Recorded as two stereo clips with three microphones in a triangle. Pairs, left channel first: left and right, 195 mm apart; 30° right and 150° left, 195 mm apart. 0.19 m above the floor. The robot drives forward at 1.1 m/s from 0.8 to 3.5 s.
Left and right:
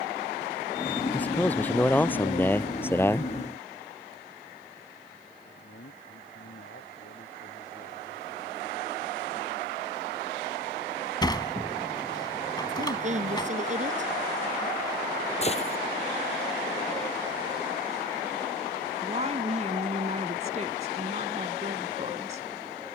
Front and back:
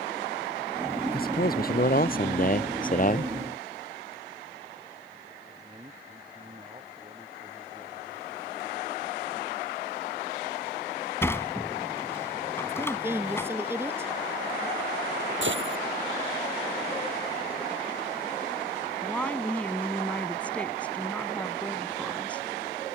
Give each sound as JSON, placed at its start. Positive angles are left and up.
{"t": 1.1, "sound": "a man speaking", "azimuth_deg": 10}
{"t": 5.5, "sound": "a man speaking", "azimuth_deg": 85}
{"t": 11.2, "sound": "a sliding door", "azimuth_deg": 40}
{"t": 12.7, "sound": "a woman speaking", "azimuth_deg": -135}
{"t": 15.4, "sound": "a gunshot", "azimuth_deg": 145}
{"t": 19.0, "sound": "a woman speaking", "azimuth_deg": -110}